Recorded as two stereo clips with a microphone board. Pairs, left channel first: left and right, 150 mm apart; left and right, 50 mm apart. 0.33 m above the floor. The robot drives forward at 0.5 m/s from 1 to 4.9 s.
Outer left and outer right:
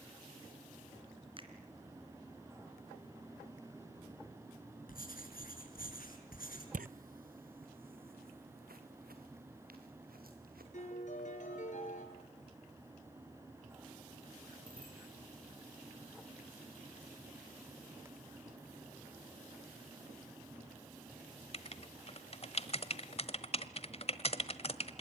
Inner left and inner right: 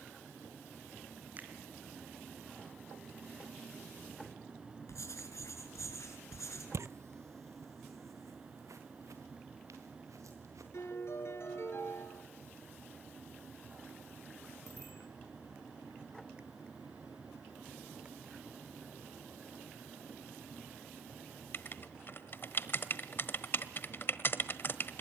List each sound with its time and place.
1.4 s a finger snap: 35° right (ahead or behind), 3 m
4.9 s writing: 75° left (ahead or behind), 5.5 m
6.7 s footsteps: 65° right (ahead or behind), 0.6 m; by 10.6 s 85° right, 3.5 m
10.7 s a piano: 55° left (ahead or behind), 5.5 m
14.7 s a bicycle bell: 75° right (ahead or behind), 9.5 m
21.5 s writing: 45° left (ahead or behind), 1.2 m